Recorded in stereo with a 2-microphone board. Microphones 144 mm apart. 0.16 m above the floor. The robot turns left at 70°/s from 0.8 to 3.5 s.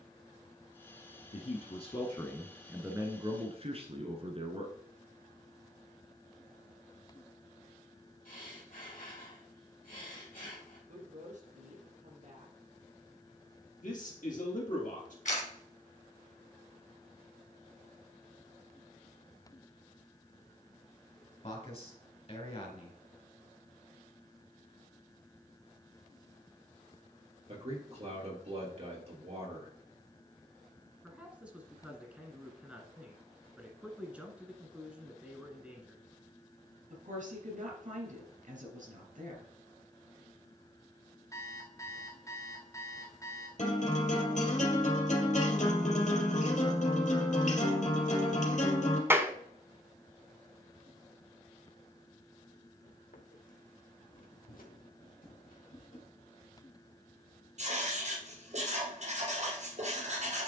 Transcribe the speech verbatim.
The heat was sweltering, and the men grumbled fiercely over their work. This is a LibriVox. Bacchus, Ariadne. A great cloud of blood dyed the water. Perhaps this was because the kangaroo cannot think, but it quickly jumped to the conclusion that they were in danger. Of course he could not find it, as it was not there.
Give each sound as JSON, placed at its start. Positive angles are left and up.
{"t": 1.3, "sound": "a man speaking", "azimuth_deg": 80, "distance_m": 1.5}
{"t": 8.2, "sound": "breathing", "side_deg": 70, "distance_m": 2.5}
{"t": 10.9, "sound": "a woman speaking", "side_deg": -55, "distance_m": 3.0}
{"t": 13.8, "sound": "a man speaking", "side_deg": 65, "distance_m": 3.5}
{"t": 15.2, "sound": "a camera shutter", "side_deg": 55, "distance_m": 2.5}
{"t": 21.4, "sound": "a man speaking", "side_deg": 45, "distance_m": 2.0}
{"t": 27.5, "sound": "a man speaking", "side_deg": -45, "distance_m": 3.5}
{"t": 31.0, "sound": "a man speaking", "side_deg": -5, "distance_m": 1.4}
{"t": 36.9, "sound": "a woman speaking", "side_deg": -60, "distance_m": 3.0}
{"t": 41.3, "sound": "an alarm clock", "side_deg": 20, "distance_m": 1.2}
{"t": 43.6, "sound": "a guitar", "side_deg": 60, "distance_m": 3.5}
{"t": 49.1, "sound": "a clap", "side_deg": -15, "distance_m": 0.8}
{"t": 52.9, "sound": "footsteps", "side_deg": 65, "distance_m": 0.9}
{"t": 57.6, "sound": "writing", "side_deg": -55, "distance_m": 2.0}